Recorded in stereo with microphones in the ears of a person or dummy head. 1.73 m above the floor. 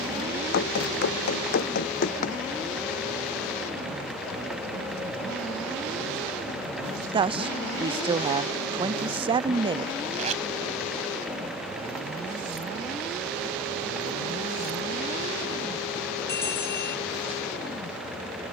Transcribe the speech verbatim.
Thus, we still have twenty-seven minutes.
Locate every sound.
0.5 s running footsteps: 60° left (ahead or behind); by 2.4 s 40° left (ahead or behind)
7.1 s a woman speaking: 30° right (ahead or behind)
10.1 s tape being pulled: 35° right (ahead or behind)
16.3 s a bell: 15° left (ahead or behind)